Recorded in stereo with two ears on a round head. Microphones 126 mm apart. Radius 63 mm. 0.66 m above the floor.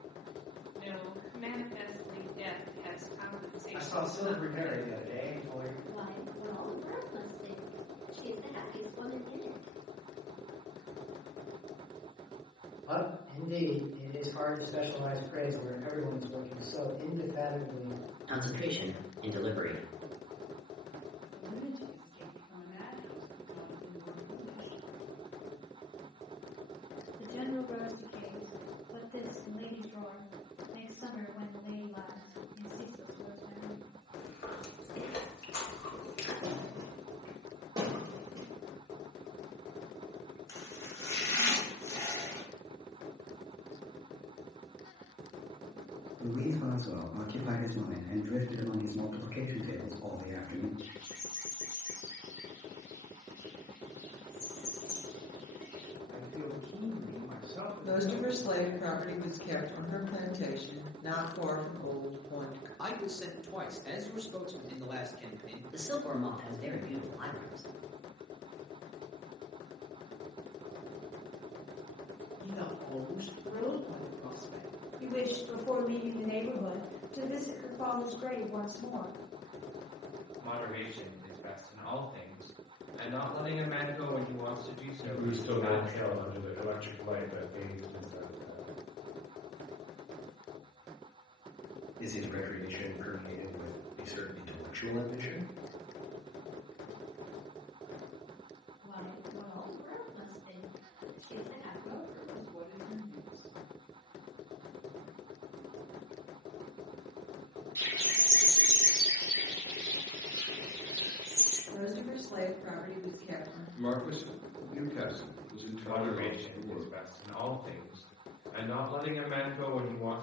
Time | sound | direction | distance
0.8 | a woman speaking | 40° left (ahead or behind) | 1.2 m
3.7 | a man speaking | 25° left (ahead or behind) | 1.6 m
5.9 | a woman speaking | 40° left (ahead or behind) | 1.1 m
12.9 | a man speaking | 60° left (ahead or behind) | 1.9 m
18.3 | a man speaking | 35° right (ahead or behind) | 0.5 m
21.4 | a woman speaking | 25° left (ahead or behind) | 1.1 m
27.2 | a woman speaking | 20° left (ahead or behind) | 0.6 m
34.2 | chewing | 75° left (ahead or behind) | 1.1 m
36.4 | a thud | 25° right (ahead or behind) | 0.5 m
40.5 | chopping | 20° left (ahead or behind) | 0.7 m
46.2 | a man speaking | 20° right (ahead or behind) | 0.8 m
50.8 | a bird | 55° left (ahead or behind) | 1.3 m
56.1 | a man speaking | 20° right (ahead or behind) | 0.9 m
57.8 | a woman speaking | 45° left (ahead or behind) | 0.7 m
62.8 | a man speaking | 5° right (ahead or behind) | 0.6 m
65.7 | a man speaking | centre (ahead or behind) | 0.6 m
72.4 | a woman speaking | 40° left (ahead or behind) | 0.9 m
75.0 | a woman speaking | 55° left (ahead or behind) | 1.7 m
80.4 | a man speaking | 30° left (ahead or behind) | 1.2 m
85.0 | a man speaking | 40° left (ahead or behind) | 0.8 m
92.0 | a man speaking | 50° left (ahead or behind) | 0.9 m
98.8 | a woman speaking | 55° left (ahead or behind) | 1.9 m
101.8 | a woman speaking | 20° right (ahead or behind) | 0.8 m
107.8 | a bird | 20° right (ahead or behind) | 1.0 m
111.7 | a woman speaking | 10° left (ahead or behind) | 0.9 m
113.8 | a man speaking | 10° left (ahead or behind) | 0.6 m
115.8 | a man speaking | 40° left (ahead or behind) | 1.8 m